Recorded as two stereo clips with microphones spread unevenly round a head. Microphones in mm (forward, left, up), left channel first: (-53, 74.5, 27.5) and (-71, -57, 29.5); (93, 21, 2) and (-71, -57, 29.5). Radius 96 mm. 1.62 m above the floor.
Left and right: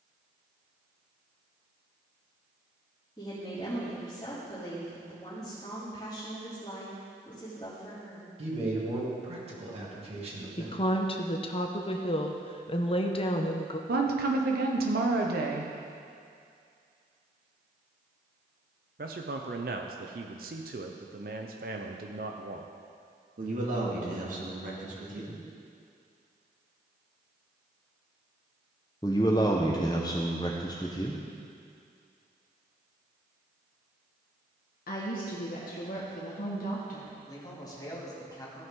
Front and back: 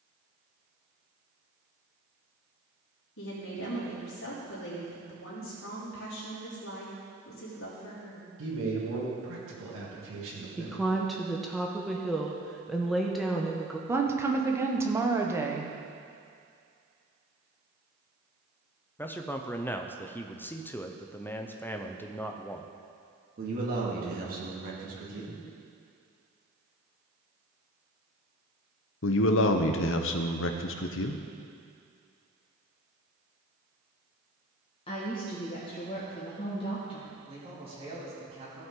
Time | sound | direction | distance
3.2 | a woman speaking | 10° left | 3 m
8.4 | a man speaking | 140° right | 2.5 m
10.6 | a woman speaking | 120° left | 0.7 m
13.9 | a woman speaking | 80° right | 1.0 m
19.0 | a man speaking | 55° right | 0.5 m
23.4 | a man speaking | 115° right | 2 m
29.0 | a man speaking | 10° left | 0.7 m
34.9 | a woman speaking | 90° left | 1.5 m
37.3 | a man speaking | 145° left | 2.5 m